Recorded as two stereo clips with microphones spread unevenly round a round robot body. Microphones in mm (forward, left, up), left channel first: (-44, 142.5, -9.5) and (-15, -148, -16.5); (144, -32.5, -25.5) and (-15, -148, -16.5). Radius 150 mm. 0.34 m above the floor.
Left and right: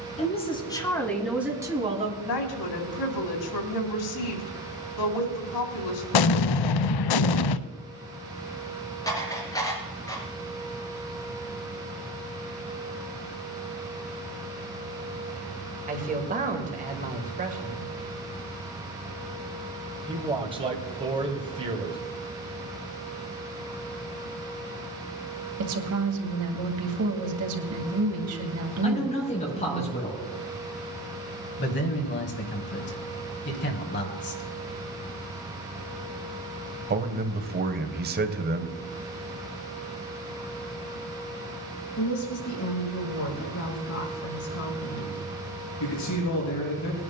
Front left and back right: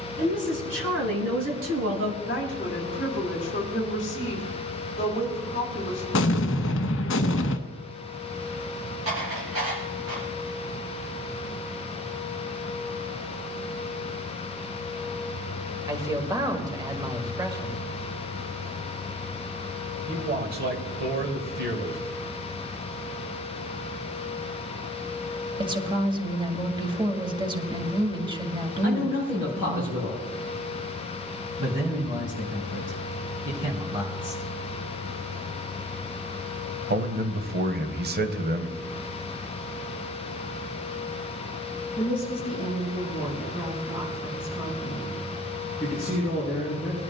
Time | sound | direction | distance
0.2 | a woman speaking | 165° left | 3 m
2.2 | a woman speaking | 95° left | 2.5 m
6.1 | an explosion | 80° left | 0.6 m
9.1 | dishes clattering | 175° left | 4 m
15.9 | a man speaking | 90° right | 1.6 m
20.1 | a man speaking | 150° right | 1.9 m
25.6 | a woman speaking | 85° right | 2.0 m
28.8 | a man speaking | 165° left | 6 m
31.6 | a man speaking | 145° left | 2.5 m
36.9 | a man speaking | 130° right | 1.3 m
42.0 | a woman speaking | 130° left | 4 m
45.8 | a man speaking | 125° left | 5.5 m